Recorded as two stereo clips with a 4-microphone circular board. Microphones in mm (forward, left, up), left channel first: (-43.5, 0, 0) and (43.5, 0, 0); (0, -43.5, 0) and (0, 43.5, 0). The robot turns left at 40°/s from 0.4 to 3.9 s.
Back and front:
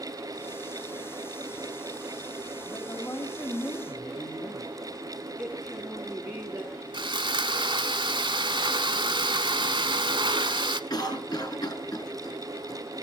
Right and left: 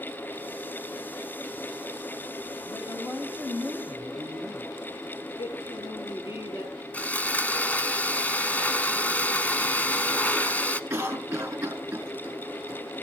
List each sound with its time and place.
2.7 s a woman speaking: 125° right, 2.5 m; by 4.7 s 175° right, 2.5 m
5.4 s a woman speaking: 75° right, 7 m
6.9 s sawing: 20° right, 0.9 m
10.9 s a cough: 150° left, 5 m